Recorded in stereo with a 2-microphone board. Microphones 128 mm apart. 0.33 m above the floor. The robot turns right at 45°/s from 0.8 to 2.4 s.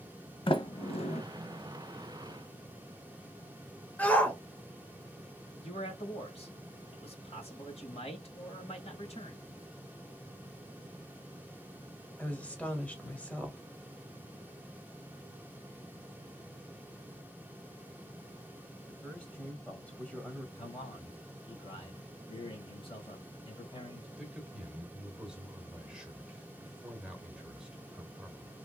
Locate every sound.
0.5 s a sliding door: 40° left (ahead or behind), 0.6 m; by 1.2 s 60° left (ahead or behind), 0.6 m
4.0 s a shout: 10° left (ahead or behind), 0.9 m
5.6 s a man speaking: 50° left (ahead or behind), 1.8 m
12.2 s a woman speaking: 10° left (ahead or behind), 1.3 m
18.9 s a man speaking: 10° left (ahead or behind), 1.3 m
20.6 s a man speaking: 40° left (ahead or behind), 2.0 m
24.2 s a man speaking: 5° right (ahead or behind), 1.4 m